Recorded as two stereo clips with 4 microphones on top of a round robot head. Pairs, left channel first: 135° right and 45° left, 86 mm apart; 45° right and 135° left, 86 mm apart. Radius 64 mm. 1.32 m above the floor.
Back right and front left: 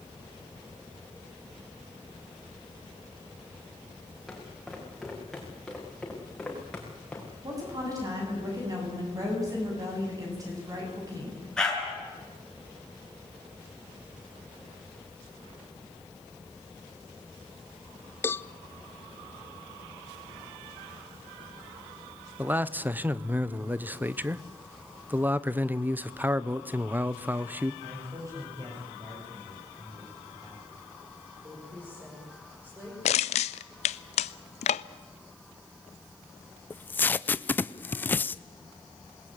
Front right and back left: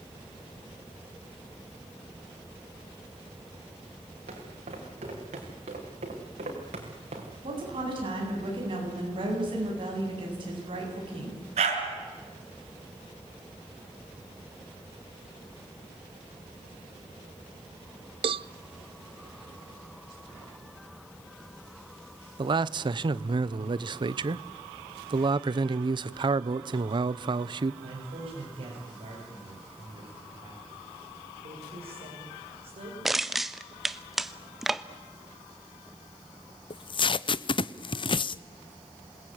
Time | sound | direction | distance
4.3 | footsteps | 135° left | 7 m
7.4 | a woman speaking | 100° left | 8.5 m
11.6 | a dog barking | 140° left | 4.5 m
18.2 | a cowbell | 160° left | 0.5 m
22.4 | a man speaking | 110° left | 0.9 m
27.8 | a man speaking | 100° left | 6.5 m
31.4 | a woman speaking | 115° left | 6.5 m
33.0 | crushing | 135° right | 0.6 m
36.7 | tape being pulled | 65° right | 0.6 m